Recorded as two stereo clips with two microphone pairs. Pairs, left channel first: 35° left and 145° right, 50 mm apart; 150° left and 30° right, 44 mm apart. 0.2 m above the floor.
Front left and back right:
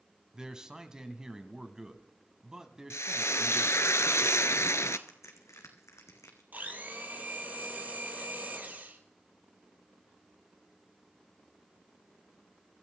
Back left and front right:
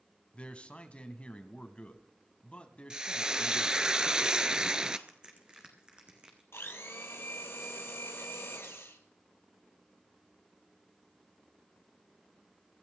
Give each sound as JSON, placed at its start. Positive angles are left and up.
{"t": 0.3, "sound": "a man speaking", "azimuth_deg": 155, "distance_m": 1.3}
{"t": 2.9, "sound": "frying", "azimuth_deg": 40, "distance_m": 0.7}
{"t": 5.1, "sound": "a crack", "azimuth_deg": 40, "distance_m": 2.0}
{"t": 6.5, "sound": "a blender", "azimuth_deg": 165, "distance_m": 2.0}